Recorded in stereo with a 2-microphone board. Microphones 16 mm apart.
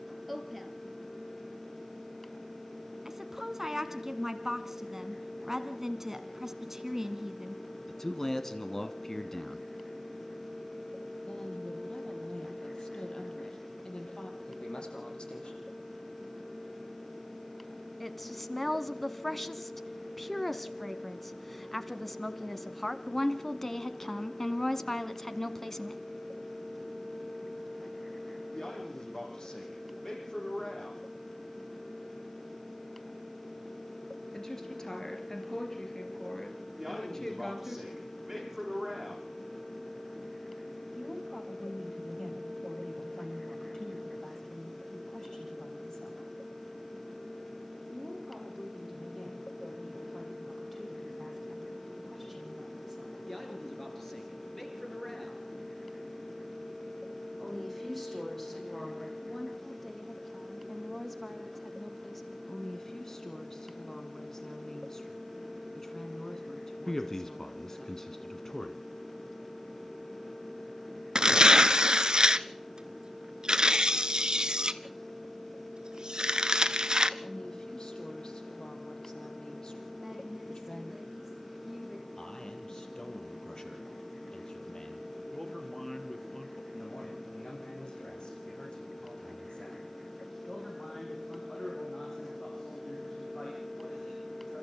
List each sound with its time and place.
0.3 s a woman speaking: centre (ahead or behind), 3 m
3.0 s a woman speaking: 25° right (ahead or behind), 1.3 m
7.9 s a man speaking: 25° left (ahead or behind), 1.2 m
11.2 s a woman speaking: 60° left (ahead or behind), 5.5 m
14.4 s a man speaking: 75° left (ahead or behind), 5 m
18.0 s a woman speaking: 10° left (ahead or behind), 1.1 m
23.1 s a woman speaking: 25° left (ahead or behind), 1.3 m
28.5 s a man speaking: 55° left (ahead or behind), 7 m
34.3 s a woman speaking: 30° left (ahead or behind), 3 m
36.8 s a man speaking: 20° right (ahead or behind), 9.5 m
40.9 s a woman speaking: 50° left (ahead or behind), 8 m
47.9 s a woman speaking: centre (ahead or behind), 6.5 m
53.3 s a man speaking: 20° left (ahead or behind), 3 m
57.4 s a woman speaking: 10° left (ahead or behind), 8 m
59.2 s a woman speaking: 15° left (ahead or behind), 5.5 m
62.5 s a woman speaking: 30° left (ahead or behind), 1.8 m
66.9 s a man speaking: 30° left (ahead or behind), 1.3 m
71.2 s tearing paper: 55° right (ahead or behind), 0.8 m
77.2 s a woman speaking: 55° left (ahead or behind), 4.5 m
79.9 s a woman speaking: 15° right (ahead or behind), 6 m
82.2 s a man speaking: 50° left (ahead or behind), 4.5 m
85.3 s a man speaking: 20° left (ahead or behind), 2.5 m
86.7 s a man speaking: 70° left (ahead or behind), 6.5 m
90.5 s a man speaking: 30° left (ahead or behind), 7 m